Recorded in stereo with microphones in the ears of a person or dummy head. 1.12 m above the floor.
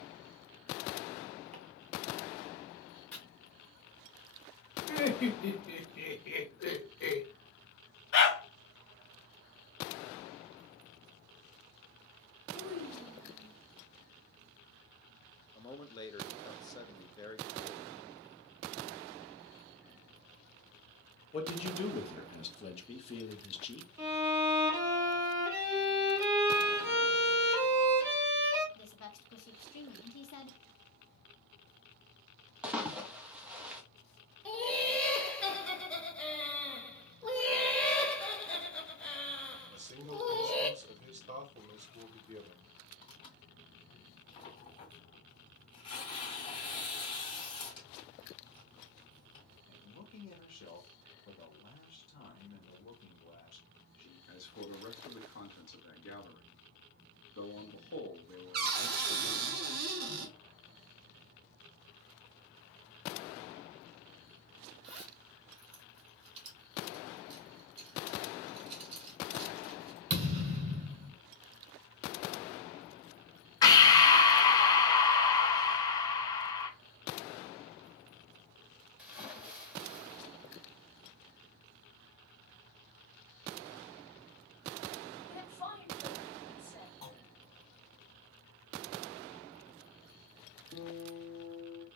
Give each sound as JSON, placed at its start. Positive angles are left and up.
{"t": 1.5, "sound": "chopping", "side_deg": -30, "distance_m": 0.8}
{"t": 3.1, "sound": "chopping", "side_deg": 5, "distance_m": 1.7}
{"t": 4.9, "sound": "laughter", "side_deg": 60, "distance_m": 1.3}
{"t": 8.1, "sound": "a dog barking", "side_deg": 60, "distance_m": 1.2}
{"t": 12.5, "sound": "a child speaking", "side_deg": 45, "distance_m": 1.2}
{"t": 15.6, "sound": "a man speaking", "side_deg": 20, "distance_m": 0.7}
{"t": 21.3, "sound": "a man speaking", "side_deg": 30, "distance_m": 1.0}
{"t": 24.0, "sound": "a violin", "side_deg": -15, "distance_m": 1.5}
{"t": 28.8, "sound": "a woman speaking", "side_deg": 80, "distance_m": 1.3}
{"t": 32.6, "sound": "a splash", "side_deg": -10, "distance_m": 0.6}
{"t": 34.5, "sound": "laughter", "side_deg": 5, "distance_m": 1.2}
{"t": 39.7, "sound": "a man speaking", "side_deg": -35, "distance_m": 0.6}
{"t": 43.0, "sound": "tearing paper", "side_deg": 25, "distance_m": 1.6}
{"t": 49.7, "sound": "a man speaking", "side_deg": 50, "distance_m": 1.3}
{"t": 54.3, "sound": "a man speaking", "side_deg": 65, "distance_m": 1.2}
{"t": 58.5, "sound": "a cupboard door", "side_deg": -50, "distance_m": 0.7}
{"t": 64.8, "sound": "a zipper", "side_deg": -35, "distance_m": 1.8}
{"t": 70.1, "sound": "a thud", "side_deg": -40, "distance_m": 2.0}
{"t": 73.6, "sound": "breathing", "side_deg": 20, "distance_m": 0.6}
{"t": 79.0, "sound": "a splash", "side_deg": -5, "distance_m": 2.0}
{"t": 85.3, "sound": "a woman speaking", "side_deg": 10, "distance_m": 2.5}
{"t": 87.0, "sound": "a clunk", "side_deg": 20, "distance_m": 2.0}
{"t": 90.7, "sound": "a guitar", "side_deg": 45, "distance_m": 1.0}